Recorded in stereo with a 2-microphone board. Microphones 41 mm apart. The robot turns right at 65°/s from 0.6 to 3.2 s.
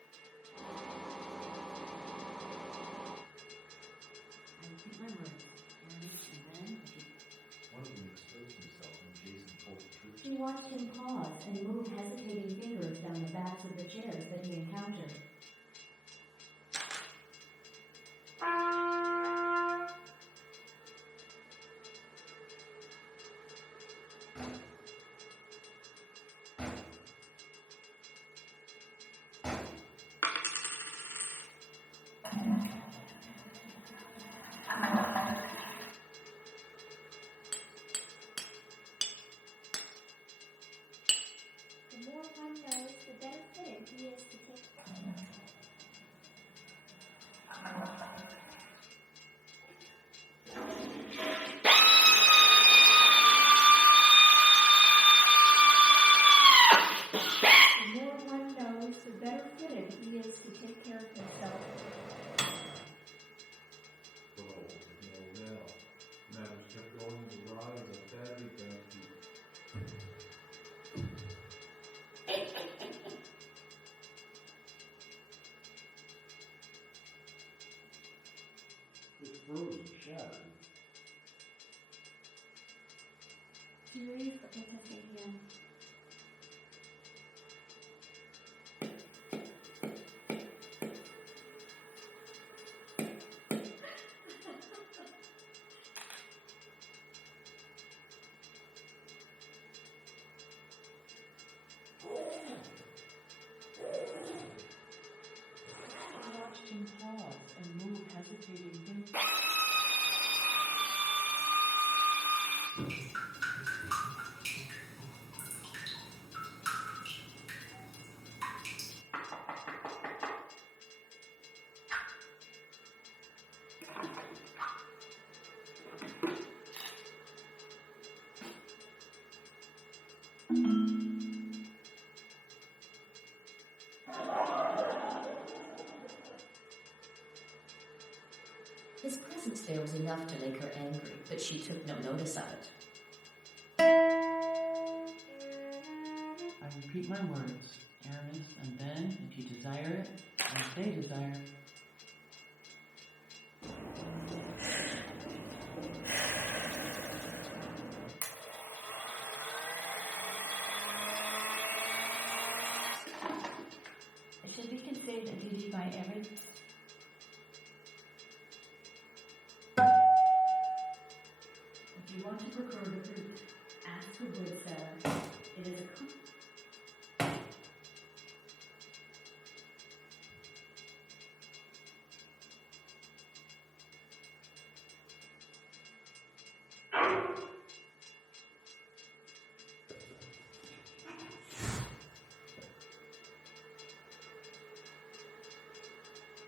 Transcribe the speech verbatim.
my words. And then one of them exposed himself when Jason told the truth. She watched him pause and move hesitating fingers down the backs of the chairs that he encountered. Frozen, shattered. Series of Protestation. Watched him pause and move hesitating him. His presence there was enough to make her angry, but she took no notice of it. I repeat my words, Aramis, and then, if you desire it, as they desire. It should be considered a duty by every If you want to procure the fruit, ask the wood seller. It is a com-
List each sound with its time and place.
4.6 s a woman speaking: 50° right (ahead or behind), 2 m
6.0 s tearing paper: 50° right (ahead or behind), 3.5 m
7.7 s a man speaking: 25° left (ahead or behind), 1.7 m
10.2 s a woman speaking: 65° right (ahead or behind), 3 m
16.7 s a camera shutter: 15° right (ahead or behind), 1.1 m
18.4 s a trumpet: 80° right, 3.5 m
24.4 s knocking: 25° left (ahead or behind), 0.9 m
30.2 s a dropped coin: 80° left, 0.7 m
32.2 s a toilet flushing: 50° left (ahead or behind), 0.5 m
37.5 s hammering: centre (ahead or behind), 0.9 m
41.9 s a woman speaking: 75° right (ahead or behind), 3.5 m
44.8 s a toilet flushing: 60° right (ahead or behind), 0.8 m
48.3 s a toilet flushing: 35° left (ahead or behind), 2.5 m
51.6 s a drill: 25° right (ahead or behind), 1.7 m
57.8 s a woman speaking: 65° right (ahead or behind), 4 m
61.2 s a microwave: 15° left (ahead or behind), 0.8 m
64.3 s a man speaking: 50° right (ahead or behind), 3 m
69.7 s a thud: 55° left (ahead or behind), 1.7 m
72.3 s laughter: 40° right (ahead or behind), 1.6 m
79.2 s a man speaking: 40° right (ahead or behind), 3 m
83.9 s a woman speaking: 75° right (ahead or behind), 4 m
88.8 s tapping: 60° right (ahead or behind), 0.6 m
93.8 s a giggle: 60° right (ahead or behind), 3.5 m
96.0 s a camera shutter: 50° right (ahead or behind), 0.7 m
102.0 s a zipper: 65° right (ahead or behind), 1.7 m
106.1 s a woman speaking: 30° right (ahead or behind), 1.1 m
109.1 s a drill: 65° right (ahead or behind), 2.5 m
112.8 s dripping: 10° right (ahead or behind), 0.5 m
119.1 s knocking: 50° left (ahead or behind), 1.9 m
121.9 s a whoosh: 25° right (ahead or behind), 1.4 m
123.8 s a drawer: 50° right (ahead or behind), 1.0 m
126.7 s a camera shutter: 35° left (ahead or behind), 1.1 m
128.4 s a snare drum: 30° right (ahead or behind), 2 m
130.5 s a ringtone: 40° left (ahead or behind), 0.7 m
134.1 s laughter: 55° right (ahead or behind), 2.5 m
139.0 s a woman speaking: 5° right (ahead or behind), 1.4 m
143.8 s a guitar: 10° right (ahead or behind), 0.7 m
145.3 s a flute: 55° left (ahead or behind), 0.8 m
146.6 s a woman speaking: 35° left (ahead or behind), 1.2 m
150.4 s a camera shutter: 50° right (ahead or behind), 0.7 m
153.6 s breathing: 85° left, 1.7 m
158.2 s a blender: 50° left (ahead or behind), 1.3 m
163.1 s a drawer: 20° left (ahead or behind), 1.2 m
164.4 s a woman speaking: 40° left (ahead or behind), 1.1 m
166.4 s scissors: 75° right (ahead or behind), 3 m
169.8 s a guitar: 10° right (ahead or behind), 0.6 m
171.9 s a woman speaking: 45° right (ahead or behind), 2.5 m
175.0 s a door slam: 10° right (ahead or behind), 0.7 m
180.3 s ticking: 65° right (ahead or behind), 3 m
186.9 s a clunk: 60° right (ahead or behind), 3 m
189.9 s a hiss: 10° right (ahead or behind), 2 m